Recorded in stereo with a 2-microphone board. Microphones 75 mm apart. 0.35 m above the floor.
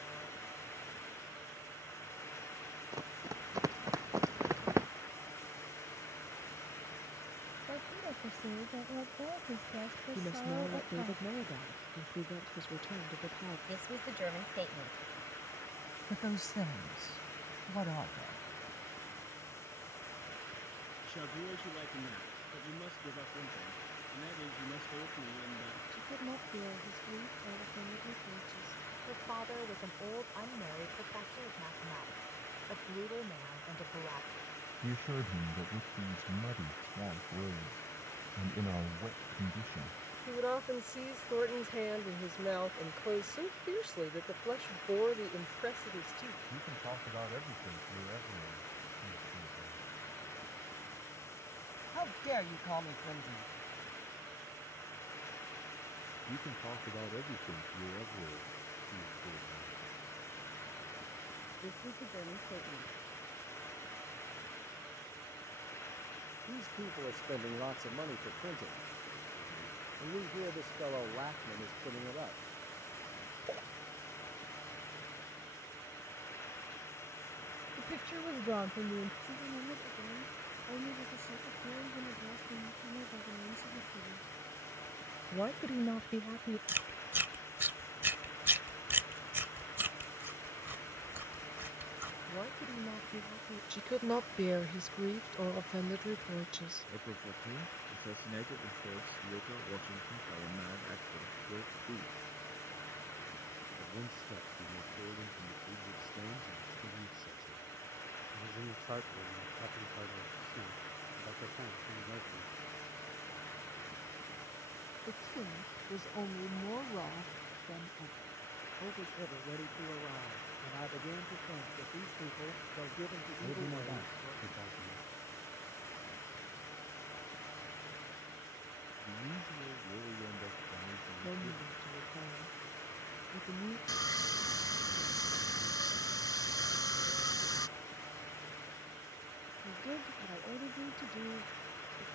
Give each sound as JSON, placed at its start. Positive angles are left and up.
{"t": 2.9, "sound": "running footsteps", "side_deg": -50}
{"t": 7.7, "sound": "a woman speaking", "side_deg": -50}
{"t": 10.2, "sound": "a woman speaking", "side_deg": -5}
{"t": 13.7, "sound": "a woman speaking", "side_deg": -25}
{"t": 16.1, "sound": "a woman speaking", "side_deg": 55}
{"t": 21.0, "sound": "a man speaking", "side_deg": 5}
{"t": 25.9, "sound": "a woman speaking", "side_deg": -80}
{"t": 29.1, "sound": "a woman speaking", "side_deg": -10}
{"t": 34.8, "sound": "a man speaking", "side_deg": -35}
{"t": 40.3, "sound": "a woman speaking", "side_deg": -10}
{"t": 46.5, "sound": "a man speaking", "side_deg": -50}
{"t": 51.9, "sound": "a man speaking", "side_deg": 55}
{"t": 56.3, "sound": "a man speaking", "side_deg": 45}
{"t": 61.6, "sound": "a woman speaking", "side_deg": 35}
{"t": 66.5, "sound": "a man speaking", "side_deg": -55}
{"t": 73.5, "sound": "a splash", "side_deg": -30}
{"t": 77.8, "sound": "a woman speaking", "side_deg": -20}
{"t": 79.2, "sound": "a woman speaking", "side_deg": -35}
{"t": 85.3, "sound": "a woman speaking", "side_deg": 15}
{"t": 86.7, "sound": "chewing", "side_deg": -30}
{"t": 92.3, "sound": "a woman speaking", "side_deg": 25}
{"t": 93.7, "sound": "a woman speaking", "side_deg": -10}
{"t": 96.9, "sound": "a man speaking", "side_deg": -20}
{"t": 103.8, "sound": "a man speaking", "side_deg": -80}
{"t": 108.3, "sound": "a man speaking", "side_deg": -80}
{"t": 115.1, "sound": "a woman speaking", "side_deg": 45}
{"t": 118.8, "sound": "a man speaking", "side_deg": 30}
{"t": 123.4, "sound": "a man speaking", "side_deg": -15}
{"t": 129.0, "sound": "a man speaking", "side_deg": -50}
{"t": 131.2, "sound": "a woman speaking", "side_deg": 15}
{"t": 133.9, "sound": "sawing", "side_deg": 55}
{"t": 139.6, "sound": "a woman speaking", "side_deg": -80}